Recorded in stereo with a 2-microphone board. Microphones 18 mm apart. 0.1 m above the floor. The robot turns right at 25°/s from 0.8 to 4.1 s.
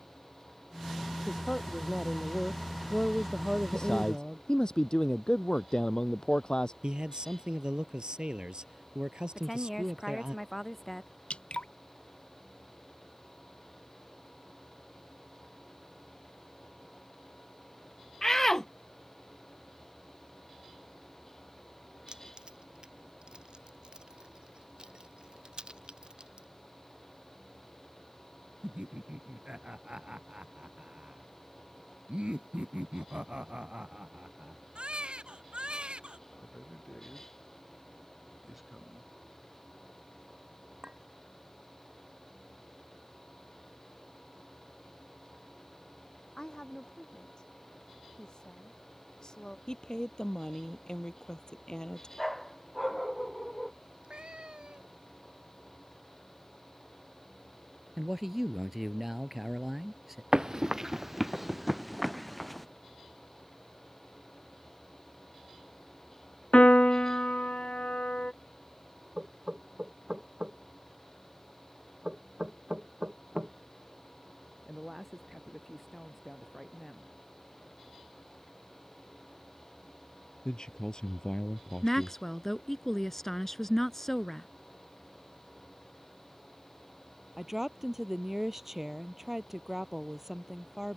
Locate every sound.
1.3 s a woman speaking: 135° left; by 4.4 s 155° right
3.7 s a man speaking: 45° left (ahead or behind); by 6.7 s 50° left (ahead or behind)
6.8 s a man speaking: 55° right (ahead or behind)
9.3 s a woman speaking: 15° left (ahead or behind)
11.3 s dripping: 90° left
18.2 s a shout: 20° left (ahead or behind)
22.1 s keys jangling: 45° right (ahead or behind)
28.6 s laughter: 65° right (ahead or behind)
34.8 s a baby crying: 75° right (ahead or behind)
36.3 s a man speaking: 5° right (ahead or behind)
40.8 s a clink: 45° right (ahead or behind)
46.4 s a woman speaking: 45° left (ahead or behind)
49.7 s a woman speaking: 45° left (ahead or behind)
52.2 s a dog barking: 5° left (ahead or behind)
53.8 s a cat meowing: 65° right (ahead or behind)
58.0 s a man speaking: 10° right (ahead or behind)
60.3 s running footsteps: 50° right (ahead or behind); by 62.7 s centre (ahead or behind)
66.5 s a piano: 80° left
69.2 s knocking: 60° right (ahead or behind)
74.7 s a woman speaking: 5° left (ahead or behind)
80.5 s a man speaking: 45° left (ahead or behind)
81.8 s a woman speaking: 20° left (ahead or behind)
87.4 s a woman speaking: 10° right (ahead or behind)